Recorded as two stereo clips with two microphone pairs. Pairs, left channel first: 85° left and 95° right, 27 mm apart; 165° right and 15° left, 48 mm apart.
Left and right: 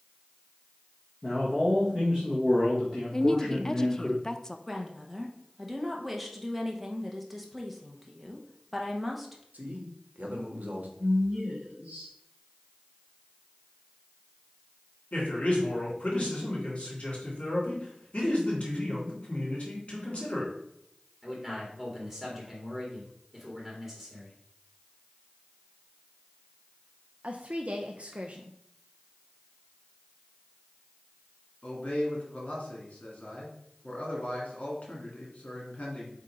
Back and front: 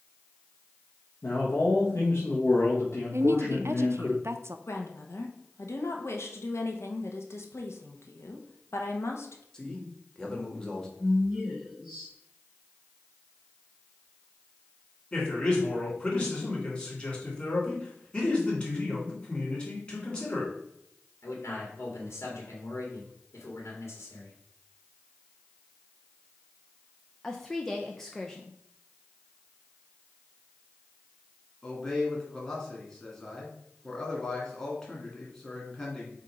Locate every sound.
1.2 s a man speaking: 170° left, 1.5 m
3.1 s a woman speaking: 20° left, 0.6 m
4.7 s a woman speaking: straight behind, 1.1 m
9.5 s a man speaking: 90° right, 1.6 m
11.0 s a woman speaking: 55° right, 3.5 m
15.1 s a man speaking: 130° left, 3 m
21.2 s a man speaking: straight behind, 2.0 m
27.2 s a woman speaking: 80° right, 0.6 m
31.6 s a man speaking: 125° left, 2.5 m